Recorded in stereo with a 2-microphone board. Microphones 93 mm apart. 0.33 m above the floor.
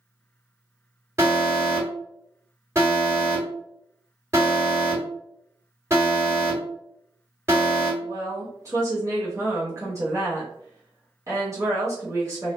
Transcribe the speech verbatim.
Well, 'twas his native home, come to that, and where else could we expect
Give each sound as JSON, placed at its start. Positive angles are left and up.
{"t": 1.2, "sound": "an alarm", "side_deg": -25, "distance_m": 1.6}
{"t": 8.0, "sound": "a woman speaking", "side_deg": -30, "distance_m": 0.9}